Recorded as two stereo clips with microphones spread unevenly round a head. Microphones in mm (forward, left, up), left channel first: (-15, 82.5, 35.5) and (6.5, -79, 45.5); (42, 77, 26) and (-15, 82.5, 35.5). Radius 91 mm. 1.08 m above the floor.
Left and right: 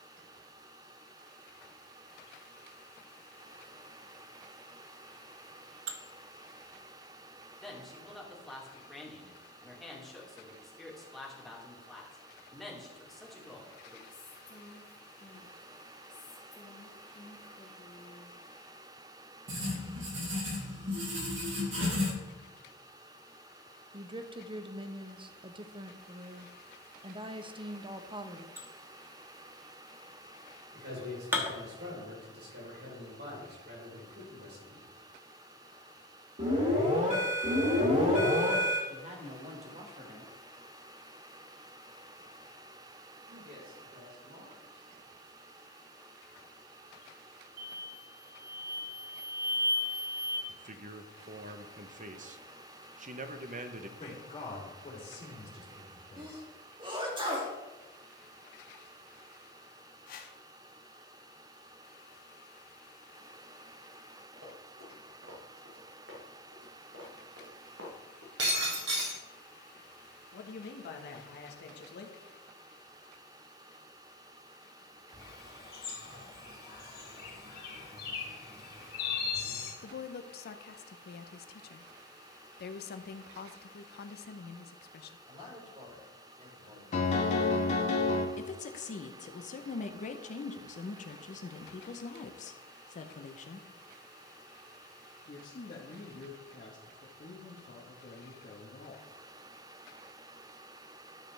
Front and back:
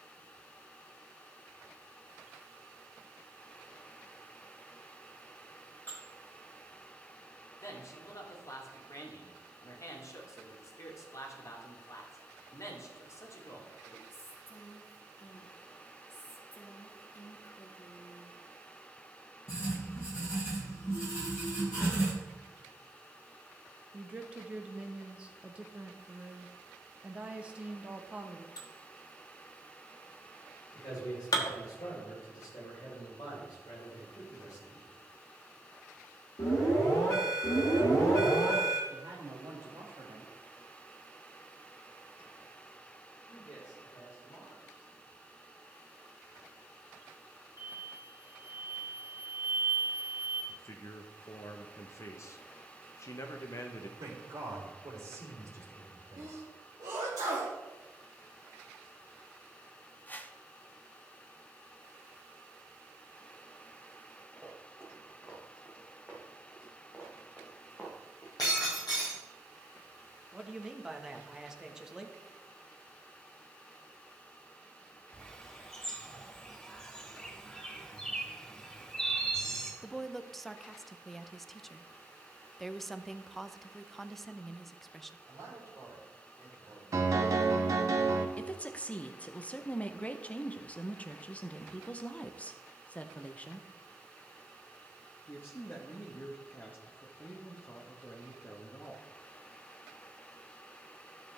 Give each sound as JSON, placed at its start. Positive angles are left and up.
{"t": 5.9, "sound": "dishes clattering", "azimuth_deg": -85, "distance_m": 0.8}
{"t": 7.6, "sound": "a man speaking", "azimuth_deg": 10, "distance_m": 2.0}
{"t": 14.1, "sound": "a woman speaking", "azimuth_deg": 40, "distance_m": 1.6}
{"t": 19.5, "sound": "writing", "azimuth_deg": -65, "distance_m": 5.0}
{"t": 23.9, "sound": "a woman speaking", "azimuth_deg": -115, "distance_m": 0.7}
{"t": 28.6, "sound": "dishes clattering", "azimuth_deg": -5, "distance_m": 1.3}
{"t": 30.7, "sound": "a man speaking", "azimuth_deg": -55, "distance_m": 4.0}
{"t": 36.4, "sound": "an alarm", "azimuth_deg": -35, "distance_m": 3.0}
{"t": 38.9, "sound": "a woman speaking", "azimuth_deg": -135, "distance_m": 1.8}
{"t": 43.3, "sound": "a woman speaking", "azimuth_deg": -45, "distance_m": 4.0}
{"t": 47.6, "sound": "an explosion", "azimuth_deg": -45, "distance_m": 1.9}
{"t": 50.5, "sound": "a man speaking", "azimuth_deg": -40, "distance_m": 0.8}
{"t": 54.0, "sound": "a man speaking", "azimuth_deg": 160, "distance_m": 3.5}
{"t": 56.2, "sound": "a sneeze", "azimuth_deg": -145, "distance_m": 2.5}
{"t": 60.1, "sound": "a whoosh", "azimuth_deg": 55, "distance_m": 0.9}
{"t": 64.4, "sound": "running footsteps", "azimuth_deg": -110, "distance_m": 4.0}
{"t": 68.4, "sound": "breaking glass", "azimuth_deg": -65, "distance_m": 3.0}
{"t": 70.3, "sound": "a man speaking", "azimuth_deg": 90, "distance_m": 1.4}
{"t": 75.1, "sound": "a bird", "azimuth_deg": 70, "distance_m": 3.0}
{"t": 79.8, "sound": "a woman speaking", "azimuth_deg": 80, "distance_m": 0.7}
{"t": 85.3, "sound": "a man speaking", "azimuth_deg": -125, "distance_m": 4.5}
{"t": 86.9, "sound": "a piano", "azimuth_deg": 150, "distance_m": 1.1}
{"t": 88.4, "sound": "a woman speaking", "azimuth_deg": 55, "distance_m": 0.7}
{"t": 95.3, "sound": "a man speaking", "azimuth_deg": 55, "distance_m": 1.2}